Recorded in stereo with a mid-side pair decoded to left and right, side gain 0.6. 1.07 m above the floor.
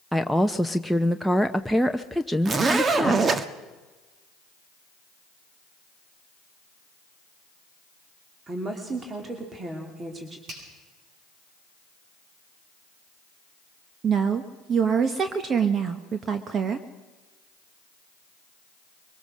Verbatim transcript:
I also secured in the car a pair of pigeons and a cat. I must encounter the panel, answered J. No, you are a secretary now, replied Clara.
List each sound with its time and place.
0.1 s a woman speaking: 5° right, 0.7 m
2.5 s a zipper: 35° right, 1.2 m
8.5 s a woman speaking: 30° right, 3 m
10.5 s a finger snap: 50° right, 9.5 m
14.0 s a woman speaking: 40° right, 1.1 m